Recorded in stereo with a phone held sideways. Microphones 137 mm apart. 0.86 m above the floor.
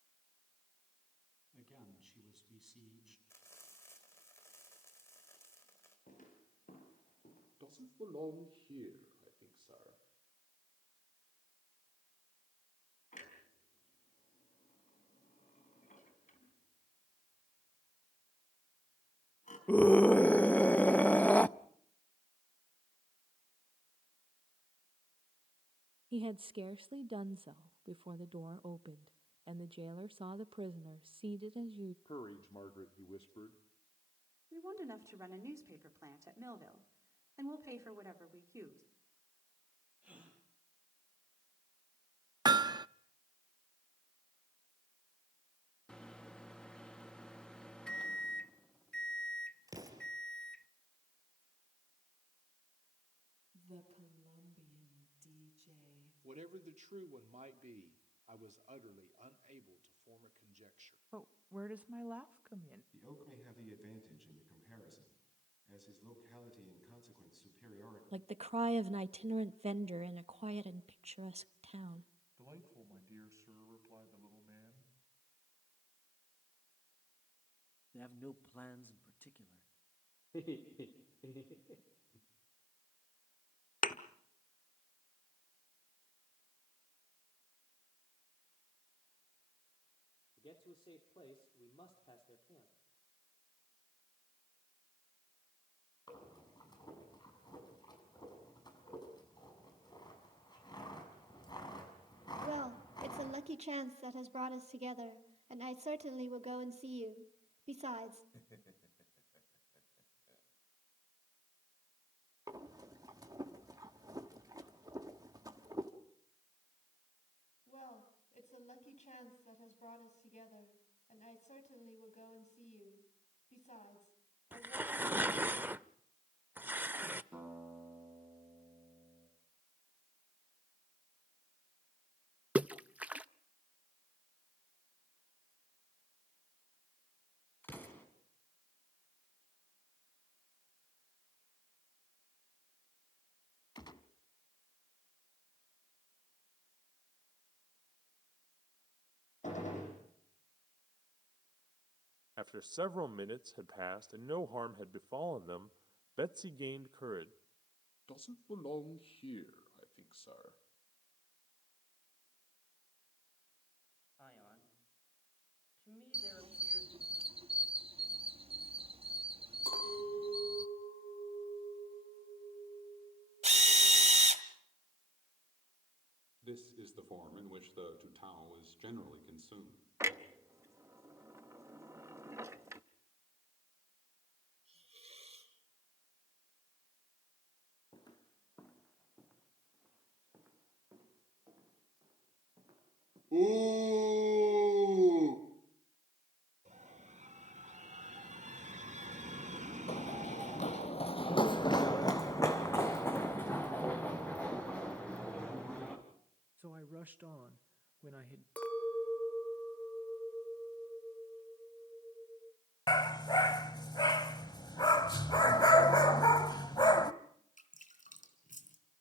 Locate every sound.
1.5 s a man speaking: 5° right (ahead or behind), 8 m
3.3 s frying: 20° left (ahead or behind), 5 m
6.1 s footsteps: 75° left (ahead or behind), 9.5 m; by 7.5 s 80° left, 9 m
7.6 s a man speaking: 40° right (ahead or behind), 2.5 m
13.1 s a clunk: 70° left (ahead or behind), 5 m
19.7 s a scream: 10° left (ahead or behind), 0.6 m
26.1 s a woman speaking: 40° right (ahead or behind), 0.6 m
32.0 s a man speaking: 40° left (ahead or behind), 1.6 m
34.5 s a woman speaking: 20° right (ahead or behind), 3 m
40.0 s a gasp: 10° right (ahead or behind), 6.5 m
42.5 s hammering: 30° right (ahead or behind), 0.5 m
45.9 s a microwave: 5° left (ahead or behind), 0.6 m
49.7 s an explosion: 25° right (ahead or behind), 3.5 m
53.5 s a woman speaking: 50° right (ahead or behind), 7.5 m
56.2 s a man speaking: 60° right (ahead or behind), 1.7 m
61.1 s a woman speaking: 10° right (ahead or behind), 1.0 m
62.9 s a man speaking: centre (ahead or behind), 7.5 m
68.1 s a woman speaking: 50° right (ahead or behind), 0.9 m
72.4 s a man speaking: 20° right (ahead or behind), 4.5 m
77.9 s a man speaking: 15° left (ahead or behind), 1.3 m
80.3 s laughter: 25° left (ahead or behind), 2.5 m
83.8 s a thud: 85° left, 1.3 m
90.4 s a man speaking: 40° left (ahead or behind), 2.5 m
96.1 s breathing: 30° left (ahead or behind), 7 m
102.4 s a woman speaking: 50° right (ahead or behind), 1.7 m
108.3 s laughter: 25° left (ahead or behind), 4.5 m
112.5 s breathing: 30° right (ahead or behind), 1.9 m
117.7 s a woman speaking: 60° left (ahead or behind), 5 m
124.5 s tearing paper: 15° right (ahead or behind), 0.6 m
127.3 s a guitar: 10° right (ahead or behind), 7 m
132.6 s a splash: 10° right (ahead or behind), 0.5 m
137.6 s an explosion: 15° left (ahead or behind), 4.5 m
143.8 s a gunshot: 35° left (ahead or behind), 1.1 m
149.4 s a gunshot: 60° left (ahead or behind), 10 m
152.4 s a man speaking: 30° right (ahead or behind), 0.6 m
158.1 s a man speaking: 40° left (ahead or behind), 1.5 m
164.2 s a man speaking: 10° left (ahead or behind), 4.5 m
166.1 s a squeak: 45° right (ahead or behind), 0.8 m
169.7 s a clink: 45° left (ahead or behind), 4.5 m
173.4 s a drill: 55° right (ahead or behind), 1.8 m
176.4 s a man speaking: 45° right (ahead or behind), 3 m
180.0 s a clunk: 20° right (ahead or behind), 0.9 m
184.7 s a hiss: 50° right (ahead or behind), 2.5 m
187.9 s footsteps: 35° left (ahead or behind), 3 m; by 193.2 s 30° right (ahead or behind), 9 m
193.3 s a shout: 65° right (ahead or behind), 2.0 m
196.7 s a scream: 60° right (ahead or behind), 7.5 m
199.9 s running footsteps: 50° left (ahead or behind), 1.6 m; by 205.9 s 10° left (ahead or behind), 7 m
206.6 s a man speaking: 15° right (ahead or behind), 0.8 m
208.6 s a clink: 10° left (ahead or behind), 1.5 m
212.9 s a dog barking: 30° left (ahead or behind), 1.1 m
217.6 s dripping: 75° left (ahead or behind), 3.5 m